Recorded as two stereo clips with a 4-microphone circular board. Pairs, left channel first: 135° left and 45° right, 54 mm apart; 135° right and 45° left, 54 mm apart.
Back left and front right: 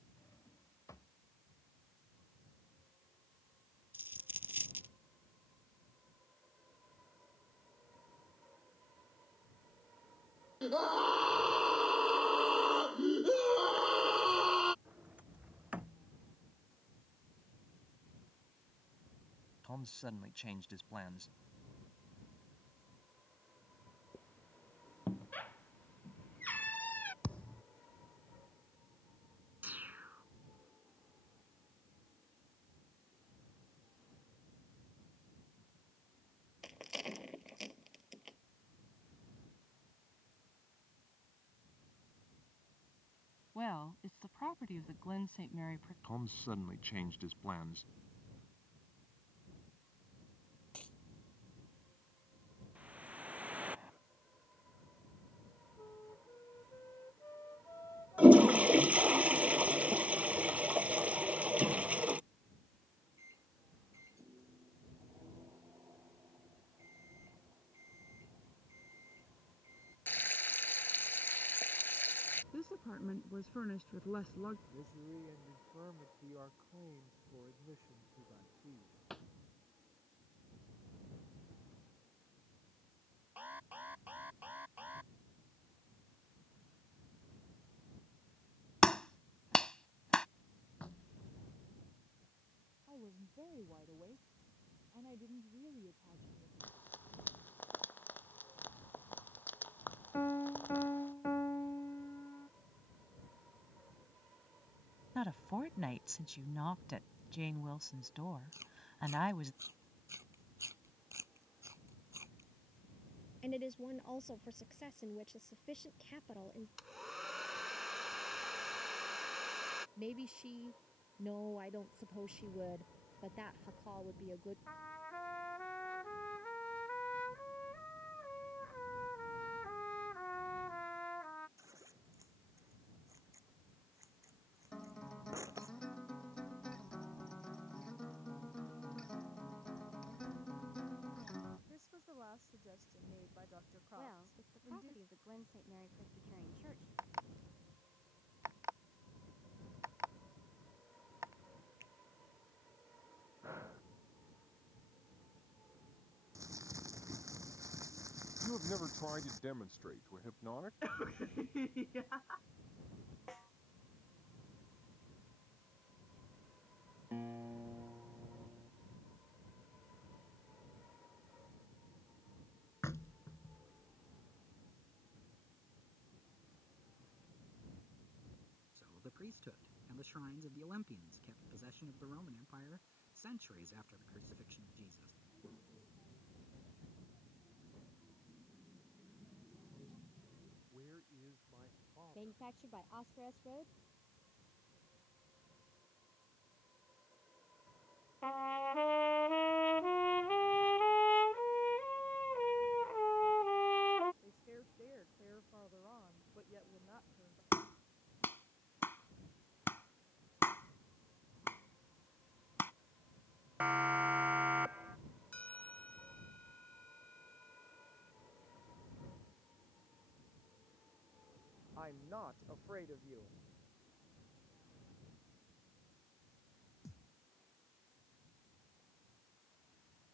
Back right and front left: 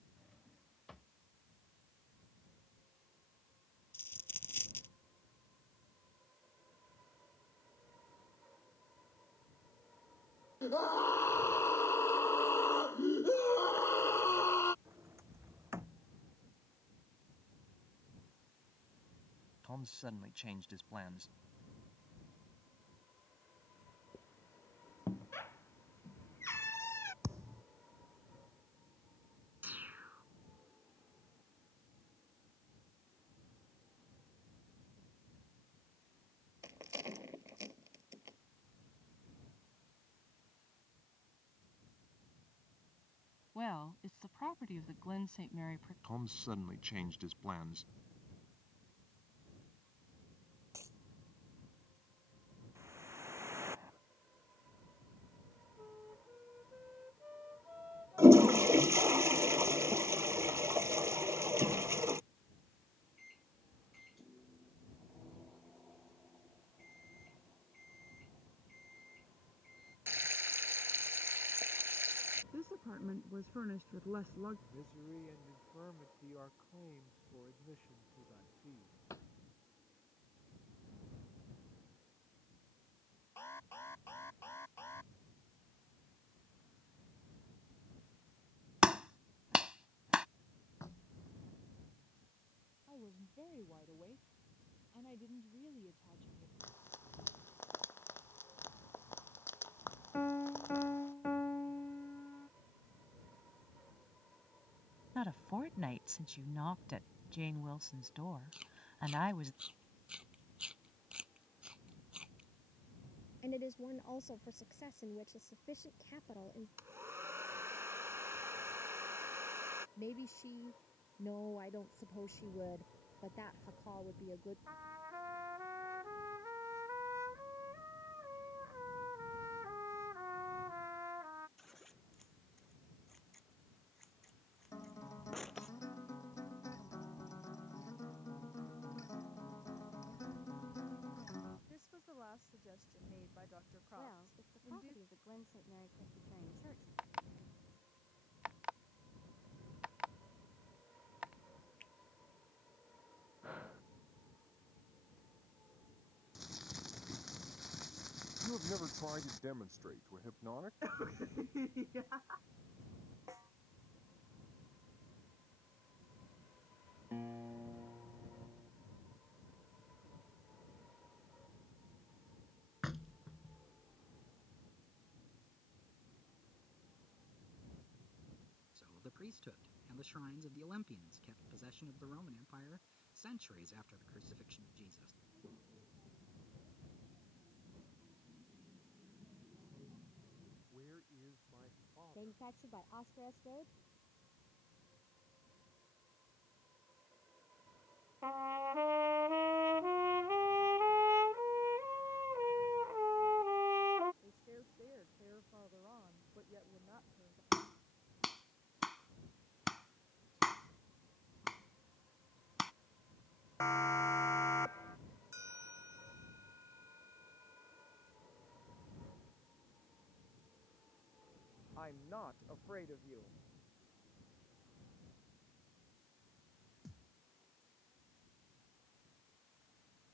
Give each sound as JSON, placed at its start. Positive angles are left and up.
{"t": 0.2, "sound": "a drawer", "azimuth_deg": 140}
{"t": 3.9, "sound": "a dropped coin", "azimuth_deg": -90}
{"t": 10.6, "sound": "a scream", "azimuth_deg": -125}
{"t": 14.8, "sound": "a sliding door", "azimuth_deg": 15}
{"t": 19.6, "sound": "a man speaking", "azimuth_deg": 80}
{"t": 24.1, "sound": "a squeak", "azimuth_deg": -170}
{"t": 27.2, "sound": "a thud", "azimuth_deg": 70}
{"t": 29.6, "sound": "a whoosh", "azimuth_deg": 0}
{"t": 36.6, "sound": "a rattle", "azimuth_deg": 40}
{"t": 43.5, "sound": "a woman speaking", "azimuth_deg": 170}
{"t": 46.0, "sound": "a man speaking", "azimuth_deg": 105}
{"t": 50.7, "sound": "a dropped coin", "azimuth_deg": 65}
{"t": 52.8, "sound": "a whoosh", "azimuth_deg": 15}
{"t": 55.8, "sound": "a flute", "azimuth_deg": 110}
{"t": 58.2, "sound": "a toilet flushing", "azimuth_deg": 15}
{"t": 63.2, "sound": "a microwave", "azimuth_deg": -45}
{"t": 70.1, "sound": "frying", "azimuth_deg": 85}
{"t": 72.5, "sound": "a woman speaking", "azimuth_deg": 65}
{"t": 74.7, "sound": "a man speaking", "azimuth_deg": -55}
{"t": 79.1, "sound": "a cupboard door", "azimuth_deg": -145}
{"t": 83.4, "sound": "an alarm", "azimuth_deg": -100}
{"t": 88.8, "sound": "a clap", "azimuth_deg": 85}
{"t": 90.8, "sound": "knocking", "azimuth_deg": -160}
{"t": 92.9, "sound": "a woman speaking", "azimuth_deg": -65}
{"t": 96.6, "sound": "frying", "azimuth_deg": -175}
{"t": 100.1, "sound": "a piano", "azimuth_deg": 170}
{"t": 105.2, "sound": "a woman speaking", "azimuth_deg": 25}
{"t": 108.5, "sound": "chewing", "azimuth_deg": -25}
{"t": 113.4, "sound": "a woman speaking", "azimuth_deg": -145}
{"t": 116.8, "sound": "a hair dryer", "azimuth_deg": 35}
{"t": 120.0, "sound": "a woman speaking", "azimuth_deg": -115}
{"t": 124.7, "sound": "a trumpet", "azimuth_deg": 70}
{"t": 131.6, "sound": "scissors", "azimuth_deg": -50}
{"t": 134.7, "sound": "a guitar", "azimuth_deg": -150}
{"t": 141.7, "sound": "a woman speaking", "azimuth_deg": -30}
{"t": 144.0, "sound": "a woman speaking", "azimuth_deg": -115}
{"t": 147.0, "sound": "an alarm clock", "azimuth_deg": -20}
{"t": 151.8, "sound": "a finger snap", "azimuth_deg": -70}
{"t": 153.4, "sound": "breathing", "azimuth_deg": -15}
{"t": 156.3, "sound": "crumpling", "azimuth_deg": -40}
{"t": 158.4, "sound": "a man speaking", "azimuth_deg": 70}
{"t": 160.8, "sound": "laughter", "azimuth_deg": 65}
{"t": 163.3, "sound": "a snare drum", "azimuth_deg": 50}
{"t": 167.1, "sound": "a guitar", "azimuth_deg": 0}
{"t": 172.8, "sound": "knocking", "azimuth_deg": 130}
{"t": 178.8, "sound": "a man speaking", "azimuth_deg": -20}
{"t": 185.2, "sound": "a child speaking", "azimuth_deg": 45}
{"t": 190.7, "sound": "a man speaking", "azimuth_deg": -5}
{"t": 192.2, "sound": "a woman speaking", "azimuth_deg": -135}
{"t": 198.2, "sound": "a trumpet", "azimuth_deg": 75}
{"t": 204.2, "sound": "a woman speaking", "azimuth_deg": 40}
{"t": 207.5, "sound": "a clap", "azimuth_deg": 140}
{"t": 213.6, "sound": "a siren", "azimuth_deg": -105}
{"t": 215.3, "sound": "a bell", "azimuth_deg": 70}
{"t": 221.8, "sound": "a woman speaking", "azimuth_deg": -80}
{"t": 226.8, "sound": "a thud", "azimuth_deg": 135}